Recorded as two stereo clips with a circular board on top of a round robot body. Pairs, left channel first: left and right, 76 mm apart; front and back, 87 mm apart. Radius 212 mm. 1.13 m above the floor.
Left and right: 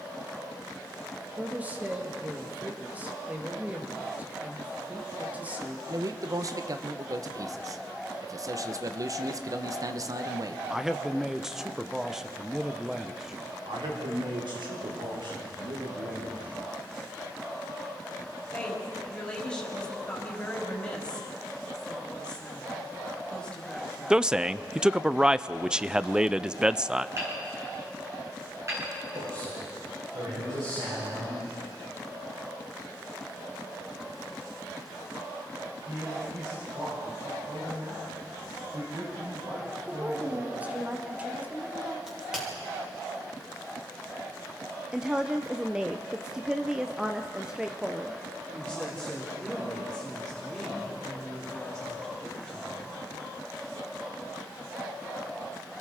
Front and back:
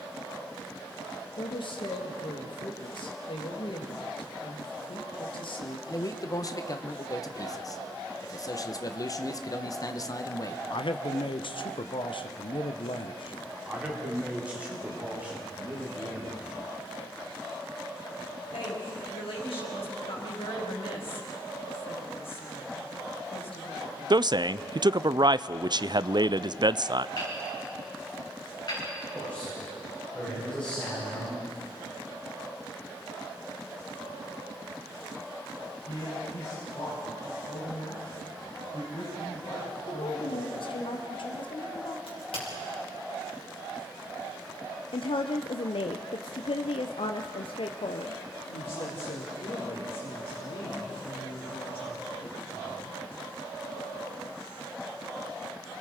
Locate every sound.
1.4 s a man speaking: 20° right, 2.5 m
5.9 s a man speaking: 50° right, 1.3 m
10.7 s a man speaking: 5° right, 1.1 m
13.7 s a man speaking: 105° right, 4 m
18.5 s a woman speaking: 15° left, 5 m
24.1 s a man speaking: 165° right, 0.6 m
27.2 s hammering: 40° right, 9.5 m
29.1 s a man speaking: 75° right, 8 m
35.9 s a man speaking: 45° right, 9 m
39.9 s a woman speaking: 20° right, 1.9 m
42.1 s a crack: 10° right, 5.5 m
44.9 s a woman speaking: 10° right, 0.7 m
48.5 s a woman speaking: 10° right, 5 m